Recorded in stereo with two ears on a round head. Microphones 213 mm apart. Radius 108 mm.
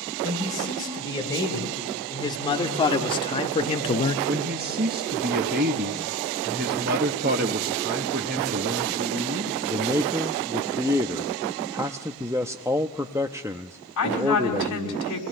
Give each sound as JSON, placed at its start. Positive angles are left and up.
{"t": 0.2, "sound": "a man speaking", "side_deg": 15, "distance_m": 4.5}
{"t": 4.3, "sound": "a man speaking", "side_deg": -40, "distance_m": 1.1}
{"t": 9.7, "sound": "a man speaking", "side_deg": -10, "distance_m": 0.6}
{"t": 14.0, "sound": "a woman speaking", "side_deg": 85, "distance_m": 5.0}